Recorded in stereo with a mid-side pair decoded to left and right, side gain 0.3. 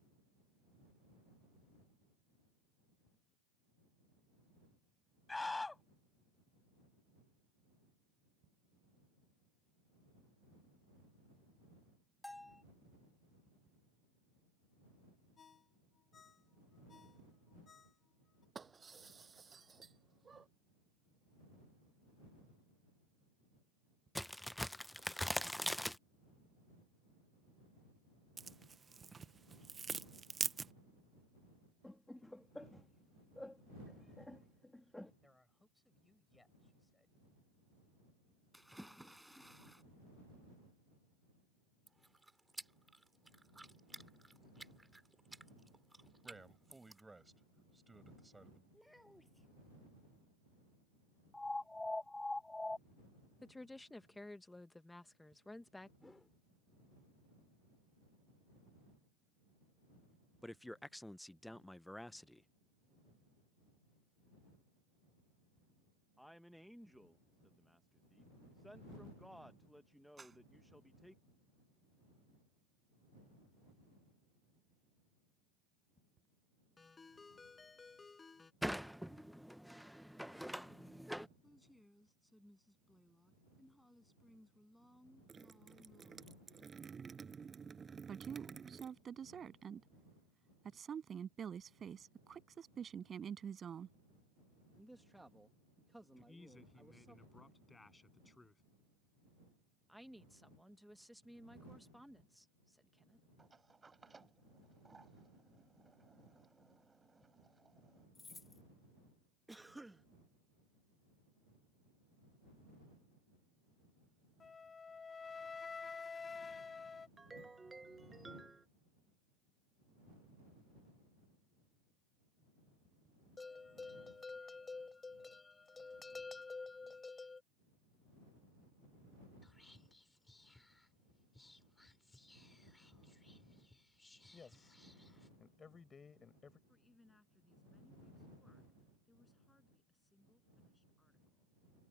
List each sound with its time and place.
5.3 s a scream: 30° left
12.2 s a bell: 20° left
15.4 s a ringtone: 65° left
18.6 s breaking glass: 50° right
24.1 s a crack: 10° left
28.4 s tearing paper: 50° right
31.8 s laughter: 15° left
35.2 s a man speaking: 15° left
38.5 s a splash: 5° right
41.9 s chewing: 20° right
46.2 s a man speaking: 25° right
48.7 s a child speaking: 10° left
51.3 s a siren: 20° left
53.4 s a woman speaking: 25° left
56.0 s a whoosh: 25° left
60.4 s a man speaking: 15° left
66.2 s a man speaking: 5° left
70.2 s a clap: 40° right
76.8 s a ringtone: 45° left
78.6 s a sliding door: straight ahead
81.4 s a woman speaking: 10° left
85.3 s dripping: 55° right
88.1 s a woman speaking: 65° right
94.8 s a man speaking: 10° right
96.2 s a man speaking: 30° left
99.9 s a woman speaking: straight ahead
103.4 s a sliding door: 35° right
108.2 s keys jangling: 45° left
109.5 s a cough: 20° right
114.4 s a flute: 50° left
117.2 s a ringtone: 30° right
123.4 s a bell: 40° left
129.4 s whispering: 25° left
134.3 s a man speaking: 55° left
136.7 s a woman speaking: 30° left